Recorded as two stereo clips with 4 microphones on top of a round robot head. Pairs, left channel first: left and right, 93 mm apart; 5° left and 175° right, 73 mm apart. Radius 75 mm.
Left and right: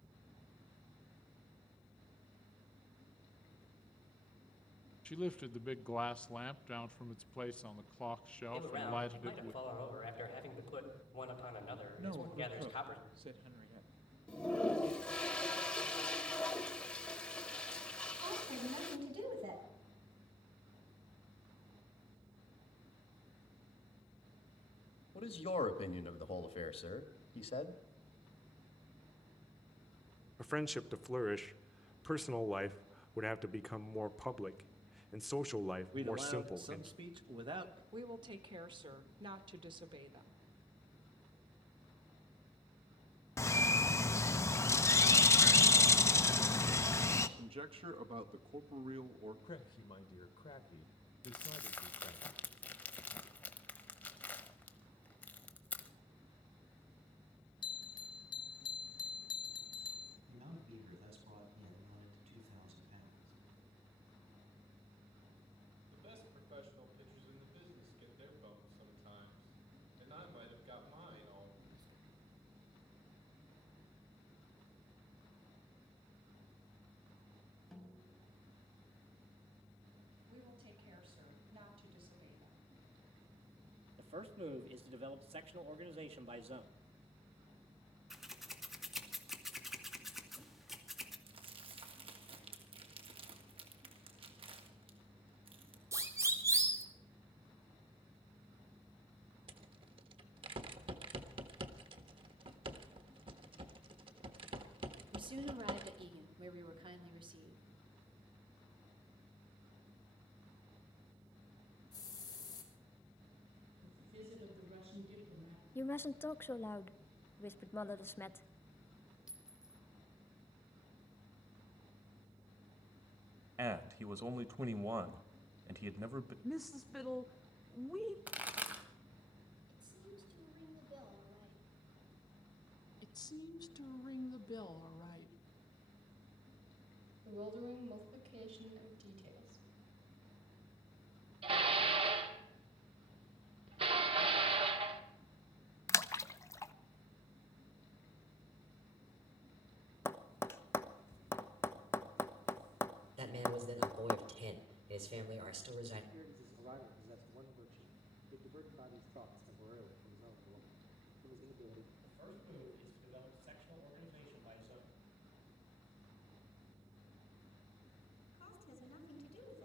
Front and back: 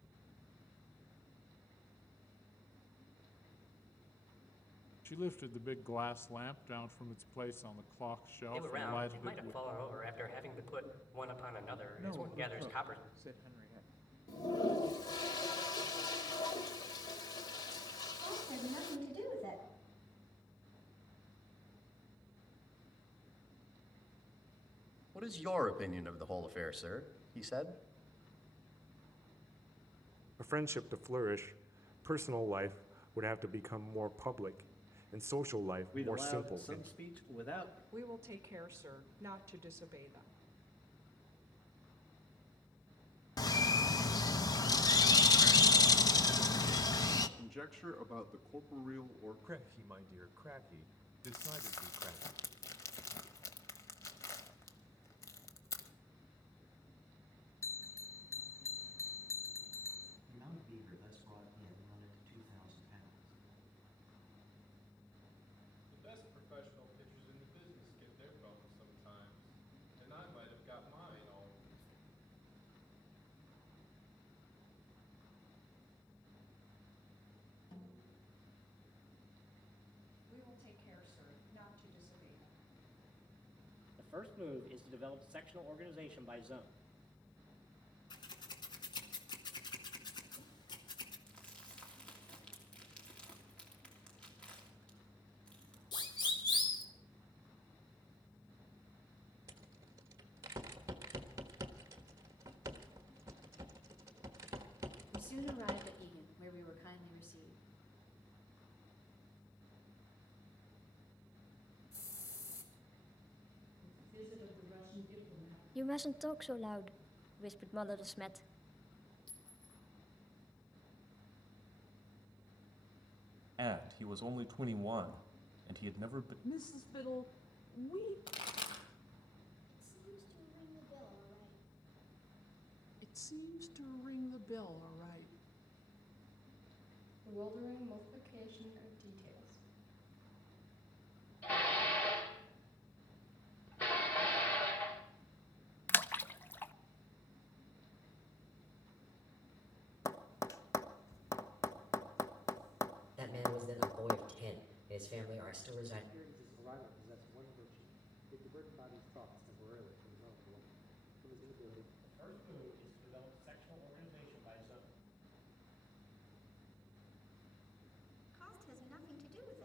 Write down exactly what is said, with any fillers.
She lifted the big glass lamp down from its place on the clock shelf and around, lighted it might have with... fallen over after having to put one upon another no, as one gathers look, copper. Said Henriette. Oh, there's nothing to do with it. What is your opinion of the whole affair, sir? He said. A friendship to flourish, personal life would have to become more public, and social life We'd more simple. Some speech without. We will take care, sir, not to disobey them. Conjecture about the corporeal or cracky, my dear, cracky. Decidedly cracky. The amount of beaver thus brought in amounted to two thousand pounds. The best professional pitchers in the business get their bonus sometimes, and I might have got mine all. We will take care, sir, not to disobey them. The first move is to develop sectional organization by zone. We soon arrived at Egan, where we were kindly received. You mustn't talk so loud, whispered Mother de Smet. And he was only twenty-one, and he had never been... Missus Biddle, we... It seems to ring the bell, all right. Bewildering multiplication of details. That man was then a boy of ten, and his family are still residing. The writer possessed one virtue, the diverted body's thoughts temporarily from his own world. It was inability. The first move is to develop sectional organization by zone. Cost has nothing to do with it.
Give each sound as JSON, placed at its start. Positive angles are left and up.
{"t": 5.0, "sound": "a man speaking", "azimuth_deg": 20, "distance_m": 0.8}
{"t": 8.5, "sound": "a man speaking", "azimuth_deg": 60, "distance_m": 4.5}
{"t": 12.0, "sound": "a woman speaking", "azimuth_deg": -120, "distance_m": 0.8}
{"t": 14.3, "sound": "a toilet flushing", "azimuth_deg": 15, "distance_m": 0.9}
{"t": 18.2, "sound": "a woman speaking", "azimuth_deg": -65, "distance_m": 6.5}
{"t": 25.1, "sound": "a man speaking", "azimuth_deg": 95, "distance_m": 1.5}
{"t": 30.4, "sound": "a man speaking", "azimuth_deg": -175, "distance_m": 0.9}
{"t": 35.9, "sound": "a man speaking", "azimuth_deg": -65, "distance_m": 1.9}
{"t": 37.9, "sound": "a woman speaking", "azimuth_deg": -120, "distance_m": 1.4}
{"t": 43.4, "sound": "a bird", "azimuth_deg": 30, "distance_m": 1.2}
{"t": 47.4, "sound": "a man speaking", "azimuth_deg": -85, "distance_m": 1.5}
{"t": 49.4, "sound": "a man speaking", "azimuth_deg": 110, "distance_m": 1.1}
{"t": 51.2, "sound": "crumpling", "azimuth_deg": 25, "distance_m": 0.9}
{"t": 57.6, "sound": "a bell", "azimuth_deg": 55, "distance_m": 1.0}
{"t": 60.3, "sound": "a man speaking", "azimuth_deg": -100, "distance_m": 8.0}
{"t": 65.9, "sound": "a man speaking", "azimuth_deg": -80, "distance_m": 5.5}
{"t": 71.6, "sound": "whispering", "azimuth_deg": -45, "distance_m": 1.6}
{"t": 77.7, "sound": "a snare drum", "azimuth_deg": 0, "distance_m": 5.5}
{"t": 80.3, "sound": "a woman speaking", "azimuth_deg": -65, "distance_m": 7.0}
{"t": 84.0, "sound": "a man speaking", "azimuth_deg": -100, "distance_m": 1.7}
{"t": 88.1, "sound": "scissors", "azimuth_deg": 0, "distance_m": 2.5}
{"t": 91.3, "sound": "crumpling", "azimuth_deg": -75, "distance_m": 3.0}
{"t": 95.9, "sound": "a siren", "azimuth_deg": -30, "distance_m": 2.5}
{"t": 99.5, "sound": "a rattle", "azimuth_deg": -120, "distance_m": 1.5}
{"t": 105.1, "sound": "a woman speaking", "azimuth_deg": -60, "distance_m": 2.5}
{"t": 111.9, "sound": "a hiss", "azimuth_deg": 40, "distance_m": 5.0}
{"t": 113.8, "sound": "a woman speaking", "azimuth_deg": -110, "distance_m": 6.5}
{"t": 115.8, "sound": "a woman speaking", "azimuth_deg": 95, "distance_m": 0.8}
{"t": 119.3, "sound": "a clink", "azimuth_deg": -5, "distance_m": 3.0}
{"t": 123.6, "sound": "a man speaking", "azimuth_deg": -150, "distance_m": 1.1}
{"t": 126.4, "sound": "a woman speaking", "azimuth_deg": 0, "distance_m": 1.0}
{"t": 128.3, "sound": "a pop", "azimuth_deg": -15, "distance_m": 2.5}
{"t": 129.7, "sound": "a woman speaking", "azimuth_deg": -50, "distance_m": 6.0}
{"t": 133.0, "sound": "a woman speaking", "azimuth_deg": 45, "distance_m": 1.4}
{"t": 137.2, "sound": "a woman speaking", "azimuth_deg": -105, "distance_m": 5.5}
{"t": 141.4, "sound": "dishes clattering", "azimuth_deg": -70, "distance_m": 1.8}
{"t": 145.9, "sound": "a splash", "azimuth_deg": 50, "distance_m": 0.9}
{"t": 150.1, "sound": "tapping", "azimuth_deg": 35, "distance_m": 1.1}
{"t": 153.2, "sound": "a man speaking", "azimuth_deg": -100, "distance_m": 3.5}
{"t": 156.1, "sound": "a man speaking", "azimuth_deg": -100, "distance_m": 2.0}
{"t": 162.0, "sound": "a man speaking", "azimuth_deg": -100, "distance_m": 7.0}
{"t": 168.3, "sound": "a woman speaking", "azimuth_deg": 80, "distance_m": 4.5}